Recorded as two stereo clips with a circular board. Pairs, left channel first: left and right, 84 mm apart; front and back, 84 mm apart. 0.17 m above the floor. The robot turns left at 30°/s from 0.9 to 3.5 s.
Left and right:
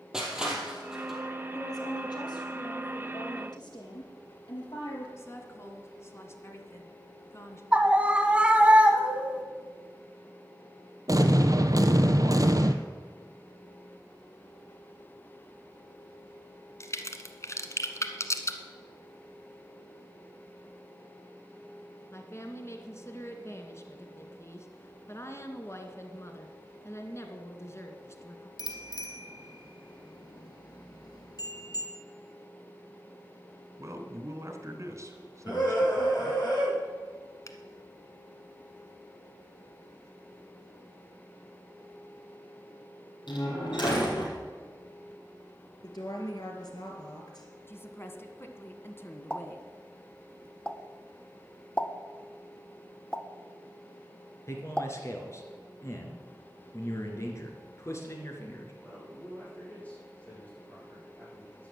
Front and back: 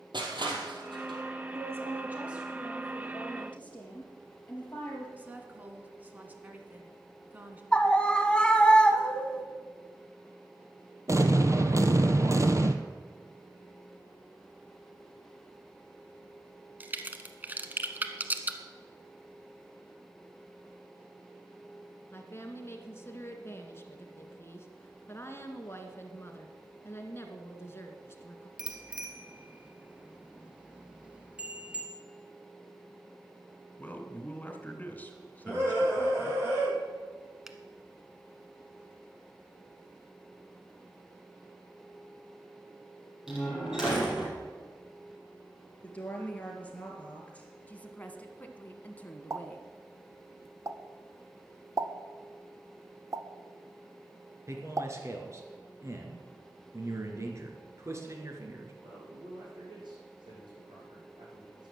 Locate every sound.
0.1 s crushing: 170° right, 3 m; by 1.2 s straight behind, 3 m
1.5 s a woman speaking: 130° left, 4 m; by 5.1 s 70° left, 4 m
5.2 s a woman speaking: 125° left, 1.9 m
7.7 s a scream: 50° right, 1.5 m
11.1 s an explosion: 130° right, 1.1 m
16.8 s a crack: 120° left, 1.2 m
22.1 s a woman speaking: 50° left, 1.6 m
28.6 s a bicycle bell: 105° left, 2 m
33.8 s a man speaking: 60° right, 1.9 m
35.5 s a scream: 120° left, 6.5 m
37.5 s a finger snap: 100° left, 1.3 m
43.3 s a door slam: 100° left, 4.5 m
45.8 s a woman speaking: 75° left, 3.5 m
47.7 s a woman speaking: 60° left, 1.4 m
49.3 s a pop: 165° left, 0.7 m
54.5 s a man speaking: 135° left, 3 m
58.8 s a man speaking: 160° left, 7.5 m